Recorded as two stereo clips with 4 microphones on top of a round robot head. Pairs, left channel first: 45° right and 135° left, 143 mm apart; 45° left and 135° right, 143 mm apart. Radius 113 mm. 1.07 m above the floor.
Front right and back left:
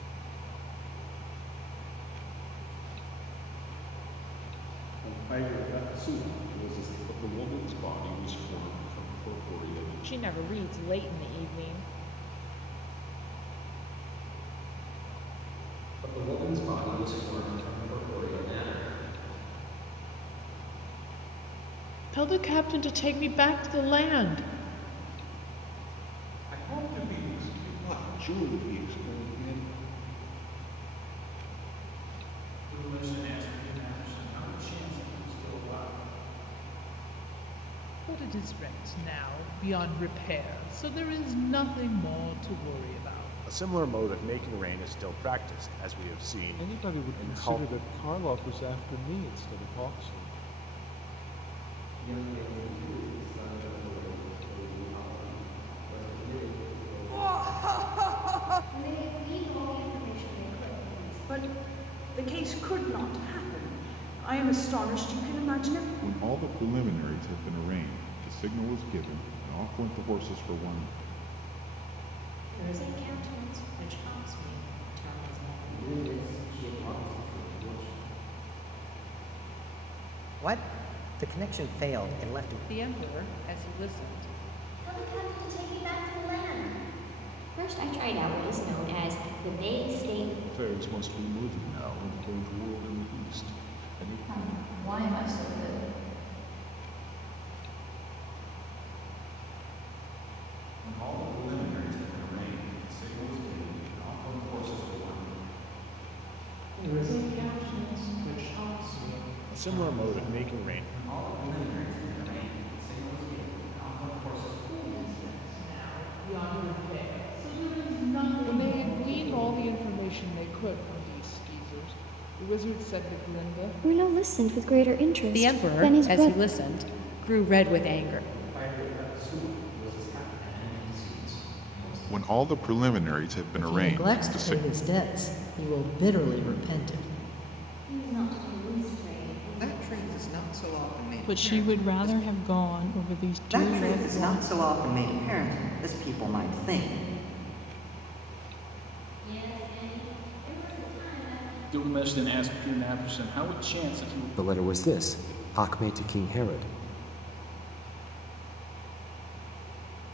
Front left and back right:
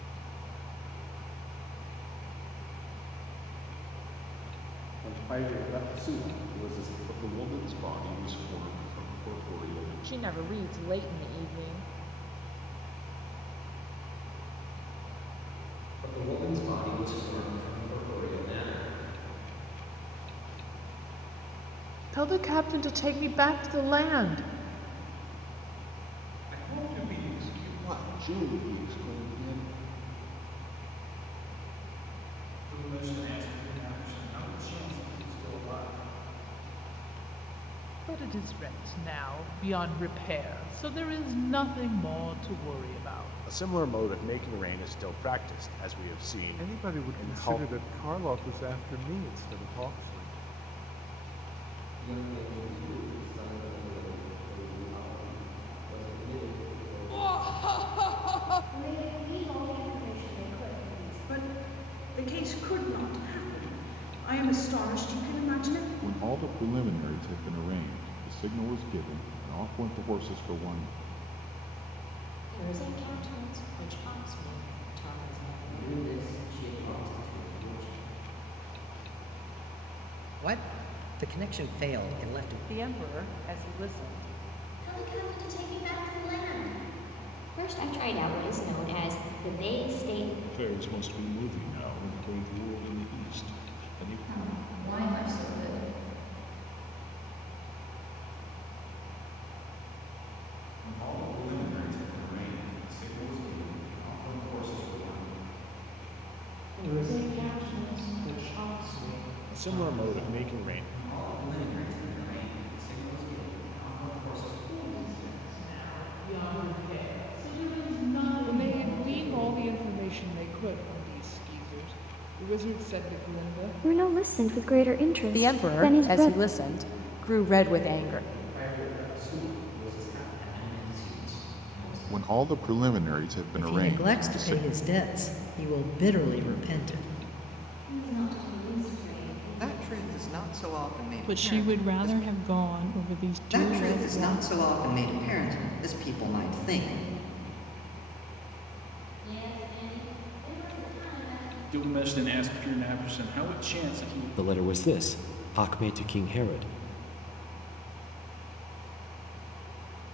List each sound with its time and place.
5.0 s a man speaking: 30° right, 2 m
7.1 s a man speaking: 80° right, 2.5 m
10.0 s a woman speaking: 75° right, 0.8 m
16.0 s a man speaking: 75° left, 5.5 m
22.1 s a woman speaking: 70° right, 1.0 m
26.5 s a man speaking: 155° right, 4.5 m
27.8 s a man speaking: 75° right, 1.8 m
32.7 s a man speaking: 155° left, 7 m
38.1 s a woman speaking: 40° right, 1.0 m
43.5 s a man speaking: 90° left, 0.8 m
46.6 s a man speaking: 70° right, 0.8 m
52.0 s a man speaking: 170° left, 6.5 m
57.1 s laughter: 75° left, 0.8 m
58.7 s a woman speaking: 30° right, 3.5 m
61.3 s a woman speaking: 50° left, 3 m
66.0 s a man speaking: 165° left, 0.7 m
72.5 s a woman speaking: 100° left, 3 m
75.7 s a man speaking: 35° left, 3.5 m
80.4 s a man speaking: 150° right, 1.3 m
82.7 s a woman speaking: 60° right, 1.6 m
84.8 s a woman speaking: 65° left, 5.5 m
87.6 s a woman speaking: 90° left, 2.5 m
90.5 s a man speaking: 75° left, 1.6 m
94.3 s a woman speaking: 155° right, 8 m
100.8 s a man speaking: 75° left, 7 m
106.8 s a woman speaking: 165° left, 3 m
109.5 s a man speaking: straight behind, 0.9 m
110.9 s a man speaking: 60° left, 8.5 m
114.7 s a woman speaking: 70° left, 4 m
118.5 s a woman speaking: 95° right, 1.3 m
123.8 s a woman speaking: 150° left, 0.6 m
125.3 s a woman speaking: 25° right, 1.0 m
128.3 s a man speaking: 160° right, 9.5 m
130.4 s a man speaking: straight ahead, 10 m
132.1 s a man speaking: 125° right, 0.6 m
133.6 s a woman speaking: 15° left, 1.5 m
137.9 s a woman speaking: 40° left, 3.5 m
139.6 s a man speaking: 55° right, 2 m
141.3 s a woman speaking: 95° right, 0.6 m
143.5 s a man speaking: 60° left, 3 m
149.2 s a woman speaking: 110° left, 7 m
151.7 s a man speaking: 165° right, 1.9 m
154.4 s a man speaking: 20° left, 0.9 m